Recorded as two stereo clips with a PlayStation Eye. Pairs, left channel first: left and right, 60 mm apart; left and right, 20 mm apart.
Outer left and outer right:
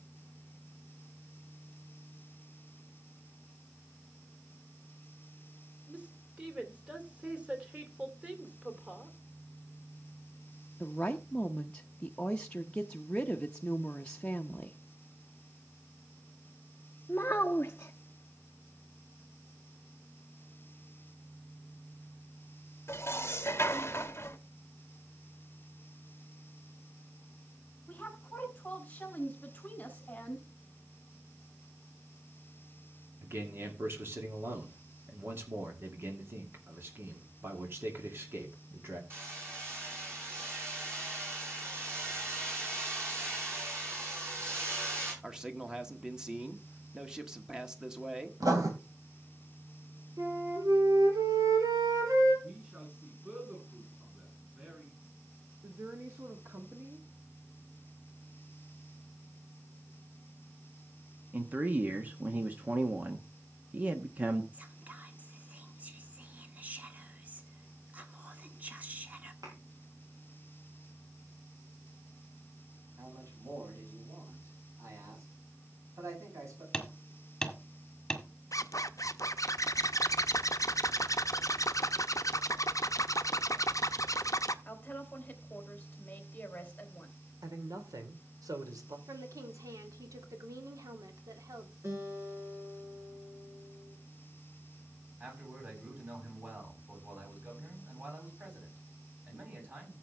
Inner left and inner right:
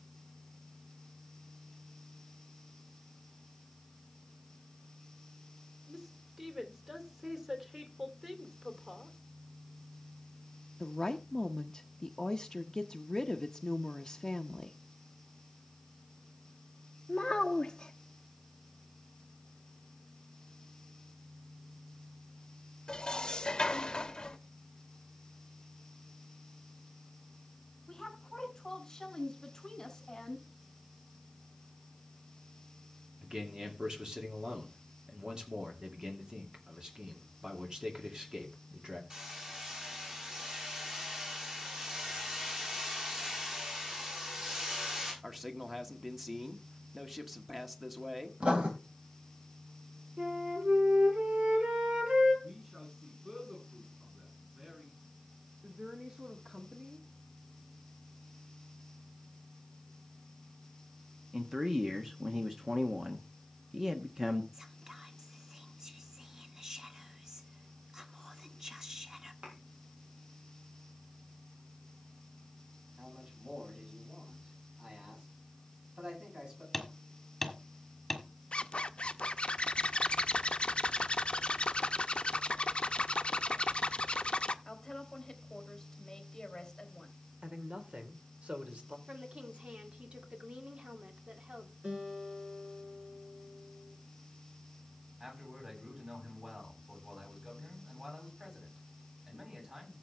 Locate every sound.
5.9 s a woman speaking: 20° right (ahead or behind), 2.5 m
10.8 s a woman speaking: 20° left (ahead or behind), 0.7 m
17.1 s a child speaking: 35° left (ahead or behind), 0.5 m
22.9 s dishes clattering: 45° left (ahead or behind), 0.8 m
27.9 s a woman speaking: 25° left (ahead or behind), 3.5 m
33.2 s a man speaking: 40° right (ahead or behind), 2.5 m
39.1 s hammering: 40° right (ahead or behind), 8.5 m
45.2 s a man speaking: 10° right (ahead or behind), 1.4 m
48.4 s writing: 70° right (ahead or behind), 3 m
50.2 s a flute: 80° right, 4 m
52.4 s a man speaking: 20° right (ahead or behind), 9 m
55.6 s a woman speaking: 40° right (ahead or behind), 1.6 m
61.3 s a man speaking: 25° right (ahead or behind), 1.0 m
64.5 s whispering: 25° right (ahead or behind), 1.4 m
69.4 s a thud: 70° right (ahead or behind), 5.5 m
73.0 s a man speaking: 55° right (ahead or behind), 8 m
76.7 s hammering: 5° left (ahead or behind), 1.6 m
78.5 s a zipper: 60° left (ahead or behind), 0.6 m
84.7 s a woman speaking: 25° left (ahead or behind), 2.5 m
87.4 s a man speaking: 75° right (ahead or behind), 2 m
89.1 s a woman speaking: 70° right (ahead or behind), 2 m
91.8 s a guitar: 55° right (ahead or behind), 5.5 m
95.2 s a man speaking: 30° right (ahead or behind), 5.5 m